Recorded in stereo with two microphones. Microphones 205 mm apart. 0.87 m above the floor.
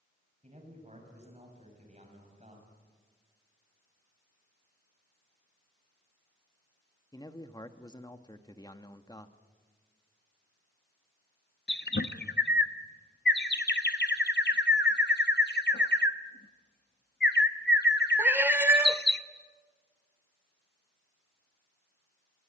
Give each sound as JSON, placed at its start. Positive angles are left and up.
{"t": 0.4, "sound": "a man speaking", "side_deg": -35, "distance_m": 6.5}
{"t": 7.1, "sound": "a man speaking", "side_deg": 20, "distance_m": 1.2}
{"t": 11.7, "sound": "a bird", "side_deg": 60, "distance_m": 1.1}
{"t": 18.2, "sound": "a cat meowing", "side_deg": -10, "distance_m": 0.9}